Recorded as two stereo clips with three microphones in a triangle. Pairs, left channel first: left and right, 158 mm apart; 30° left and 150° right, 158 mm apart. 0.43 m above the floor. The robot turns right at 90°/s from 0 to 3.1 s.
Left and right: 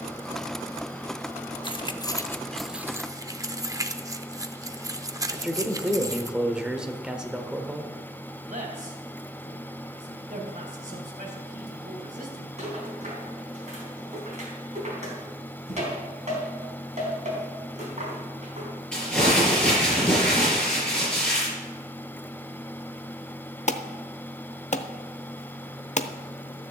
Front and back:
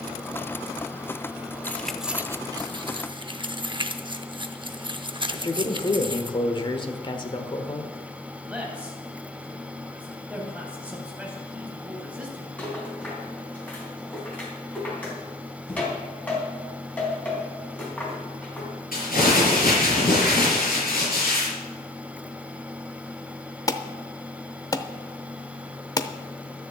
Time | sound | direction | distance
1.6 | keys jangling | 90° left | 0.6 m
5.3 | a man speaking | 10° right | 1.3 m
8.4 | a man speaking | 70° right | 3.5 m
12.6 | a rattle | 50° right | 4 m
18.9 | crumpling | 5° left | 6.5 m
23.7 | an alarm | 90° left | 0.7 m